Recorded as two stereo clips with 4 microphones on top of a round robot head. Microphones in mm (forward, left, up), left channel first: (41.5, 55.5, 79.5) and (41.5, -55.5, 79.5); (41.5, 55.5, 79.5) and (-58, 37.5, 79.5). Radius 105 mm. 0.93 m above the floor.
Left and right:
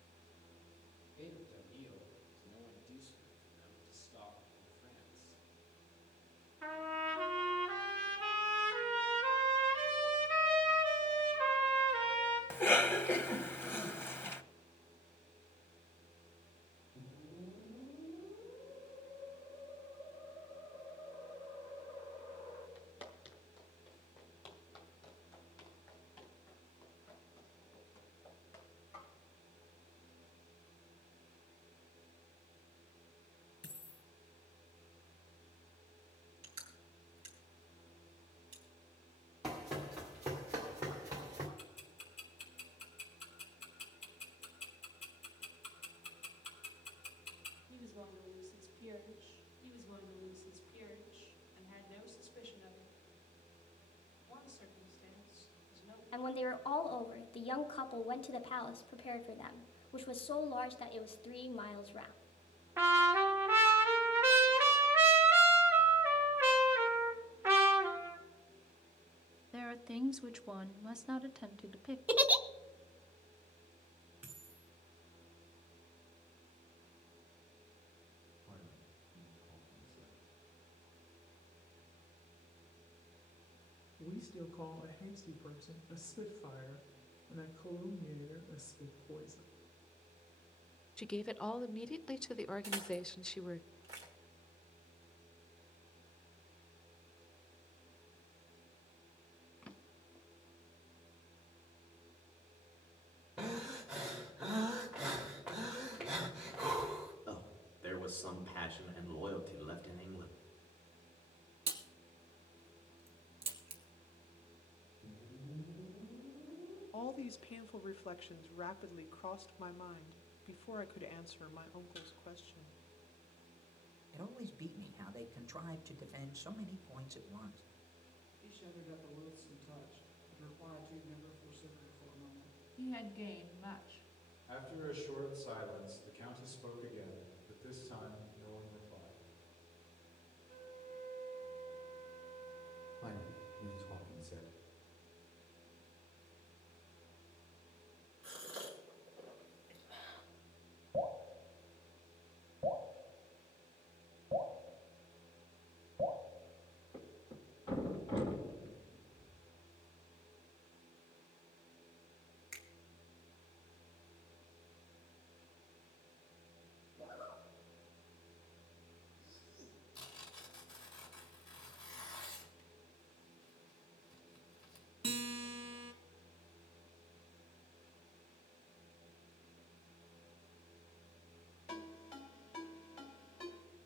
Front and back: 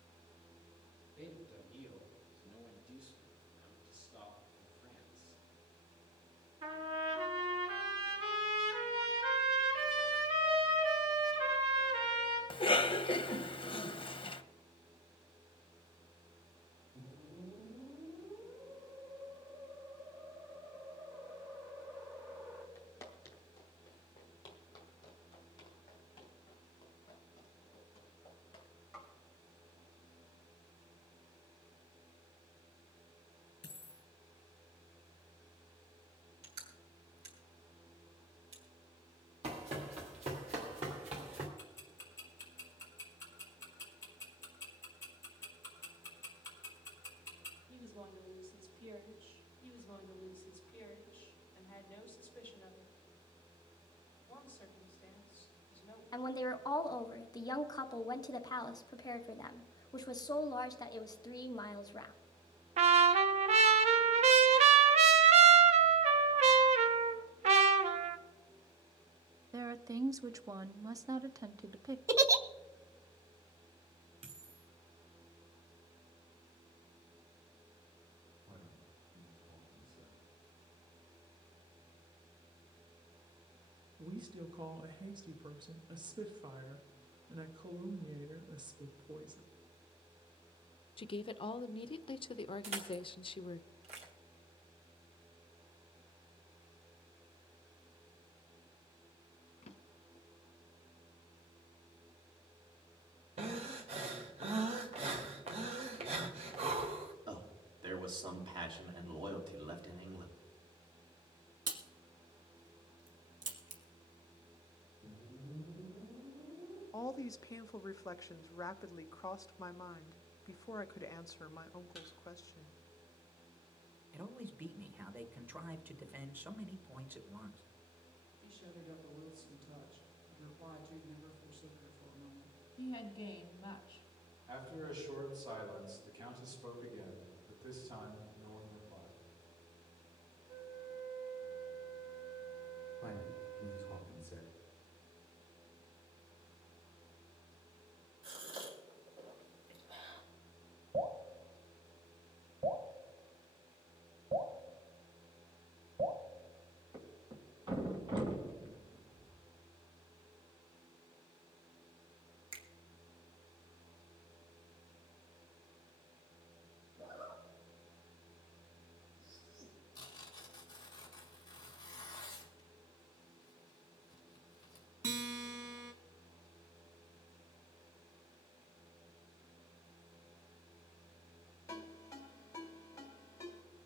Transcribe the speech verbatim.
Pedro Daniel is no inducement for them to stop in France. Going to lose his peerage. He was going to lose his peerage and had no suspicion of it. One circumstance was no. And when they were all over, the young couple went to the palace prepared for them, which was so large that it was three miles round. There are things which one must not attempt to depict. We still call a hasty person a spitfire and a calumniator a spit poison. She gave it all immediately to the organization she worked. Oh, there was some passion and loyalty left in England. All these painful reflections rapidly crossed my mind before I could answer my uncle's question. It always beat me how they contrived to defend so many points at once. He shuddered at the Wilson touch, and replied to never forsook her for a moment. He had gained much. After a short silence, the Countess spoke again, but this time no one replied. Finally, Missus Hawkins said,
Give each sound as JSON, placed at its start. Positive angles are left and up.
{"t": 1.2, "sound": "a man speaking", "azimuth_deg": 110, "distance_m": 5.5}
{"t": 6.6, "sound": "a trumpet", "azimuth_deg": 170, "distance_m": 5.5}
{"t": 12.5, "sound": "a cough", "azimuth_deg": 20, "distance_m": 1.0}
{"t": 16.9, "sound": "a whoosh", "azimuth_deg": 120, "distance_m": 3.5}
{"t": 22.8, "sound": "footsteps", "azimuth_deg": 70, "distance_m": 1.3}
{"t": 28.9, "sound": "a snare drum", "azimuth_deg": 100, "distance_m": 5.5}
{"t": 33.6, "sound": "a dropped coin", "azimuth_deg": 45, "distance_m": 3.0}
{"t": 36.4, "sound": "crushing", "azimuth_deg": -140, "distance_m": 3.0}
{"t": 39.4, "sound": "running footsteps", "azimuth_deg": 180, "distance_m": 2.5}
{"t": 41.6, "sound": "ticking", "azimuth_deg": 70, "distance_m": 3.5}
{"t": 47.7, "sound": "a woman speaking", "azimuth_deg": -145, "distance_m": 2.0}
{"t": 49.6, "sound": "a woman speaking", "azimuth_deg": 80, "distance_m": 3.5}
{"t": 56.1, "sound": "a woman speaking", "azimuth_deg": 60, "distance_m": 0.9}
{"t": 62.8, "sound": "a trumpet", "azimuth_deg": -165, "distance_m": 0.5}
{"t": 69.5, "sound": "a woman speaking", "azimuth_deg": -170, "distance_m": 0.6}
{"t": 72.1, "sound": "a giggle", "azimuth_deg": -150, "distance_m": 0.7}
{"t": 74.2, "sound": "a dropped coin", "azimuth_deg": -170, "distance_m": 1.3}
{"t": 78.5, "sound": "a man speaking", "azimuth_deg": 175, "distance_m": 3.5}
{"t": 84.0, "sound": "a woman speaking", "azimuth_deg": 150, "distance_m": 1.2}
{"t": 91.0, "sound": "a woman speaking", "azimuth_deg": 10, "distance_m": 0.5}
{"t": 92.6, "sound": "crushing", "azimuth_deg": -155, "distance_m": 1.6}
{"t": 99.6, "sound": "a drawer", "azimuth_deg": 10, "distance_m": 0.6}
{"t": 103.4, "sound": "breathing", "azimuth_deg": -175, "distance_m": 1.3}
{"t": 107.3, "sound": "a man speaking", "azimuth_deg": 160, "distance_m": 2.5}
{"t": 111.7, "sound": "a crack", "azimuth_deg": -120, "distance_m": 1.8}
{"t": 115.0, "sound": "a whoosh", "azimuth_deg": 160, "distance_m": 7.0}
{"t": 116.9, "sound": "a woman speaking", "azimuth_deg": 65, "distance_m": 0.6}
{"t": 122.0, "sound": "a thud", "azimuth_deg": 105, "distance_m": 6.0}
{"t": 124.1, "sound": "a man speaking", "azimuth_deg": -115, "distance_m": 0.9}
{"t": 128.4, "sound": "a woman speaking", "azimuth_deg": 170, "distance_m": 3.0}
{"t": 132.8, "sound": "a woman speaking", "azimuth_deg": 40, "distance_m": 2.0}
{"t": 134.5, "sound": "a man speaking", "azimuth_deg": 145, "distance_m": 6.5}
{"t": 140.5, "sound": "a flute", "azimuth_deg": -120, "distance_m": 1.1}
{"t": 143.0, "sound": "a man speaking", "azimuth_deg": 75, "distance_m": 4.0}
{"t": 148.2, "sound": "a gasp", "azimuth_deg": 170, "distance_m": 3.5}
{"t": 150.9, "sound": "dripping", "azimuth_deg": -150, "distance_m": 4.0}
{"t": 156.9, "sound": "a thud", "azimuth_deg": 150, "distance_m": 2.5}
{"t": 162.5, "sound": "a finger snap", "azimuth_deg": 175, "distance_m": 1.6}
{"t": 167.0, "sound": "a zipper", "azimuth_deg": 155, "distance_m": 4.5}
{"t": 169.9, "sound": "tearing paper", "azimuth_deg": 55, "distance_m": 3.0}
{"t": 175.0, "sound": "a guitar", "azimuth_deg": -120, "distance_m": 1.6}
{"t": 181.7, "sound": "a ringtone", "azimuth_deg": 65, "distance_m": 4.0}